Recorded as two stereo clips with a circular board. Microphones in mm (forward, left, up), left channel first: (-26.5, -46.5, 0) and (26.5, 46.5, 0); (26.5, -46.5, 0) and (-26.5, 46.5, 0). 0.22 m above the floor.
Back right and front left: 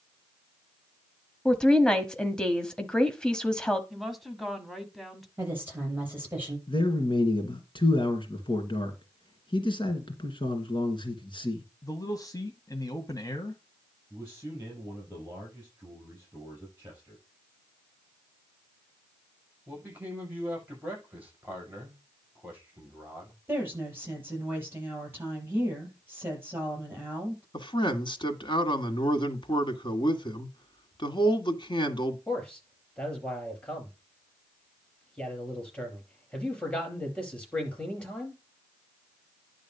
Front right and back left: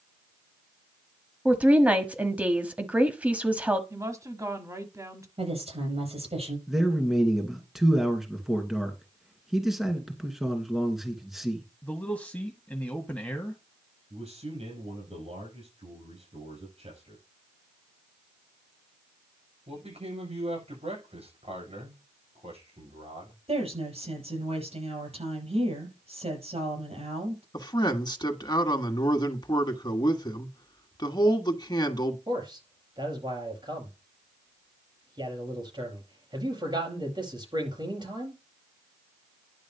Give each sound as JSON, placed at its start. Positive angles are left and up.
{"t": 1.4, "sound": "a woman speaking", "azimuth_deg": 175, "distance_m": 1.1}
{"t": 3.9, "sound": "a woman speaking", "azimuth_deg": 150, "distance_m": 1.7}
{"t": 5.4, "sound": "a woman speaking", "azimuth_deg": 130, "distance_m": 7.5}
{"t": 6.7, "sound": "a man speaking", "azimuth_deg": -155, "distance_m": 2.5}
{"t": 11.8, "sound": "a man speaking", "azimuth_deg": -125, "distance_m": 1.4}
{"t": 14.1, "sound": "a man speaking", "azimuth_deg": 125, "distance_m": 5.5}
{"t": 19.7, "sound": "a man speaking", "azimuth_deg": 135, "distance_m": 8.0}
{"t": 23.5, "sound": "a woman speaking", "azimuth_deg": 130, "distance_m": 7.0}
{"t": 27.5, "sound": "a man speaking", "azimuth_deg": -95, "distance_m": 1.6}
{"t": 32.3, "sound": "a man speaking", "azimuth_deg": 160, "distance_m": 4.5}